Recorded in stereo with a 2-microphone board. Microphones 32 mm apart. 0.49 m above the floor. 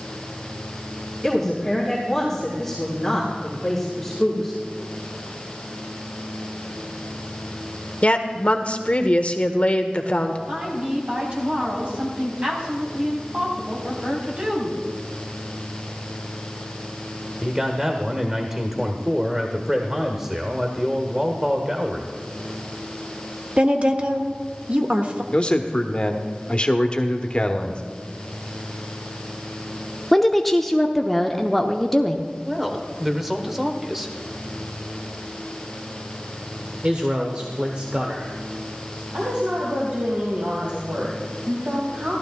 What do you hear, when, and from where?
1.2 s a woman speaking: 5° left (ahead or behind), 3.5 m
8.0 s a woman speaking: 40° left (ahead or behind), 1.1 m
10.5 s a woman speaking: 40° right (ahead or behind), 3.5 m
17.4 s a man speaking: 15° right (ahead or behind), 1.2 m
23.6 s a woman speaking: 40° right (ahead or behind), 1.2 m
25.3 s a man speaking: 35° left (ahead or behind), 1.0 m
30.1 s a woman speaking: 5° left (ahead or behind), 0.7 m
32.4 s a woman speaking: 15° right (ahead or behind), 1.4 m
36.8 s a man speaking: 35° right (ahead or behind), 1.1 m
39.1 s a woman speaking: 70° right (ahead or behind), 3 m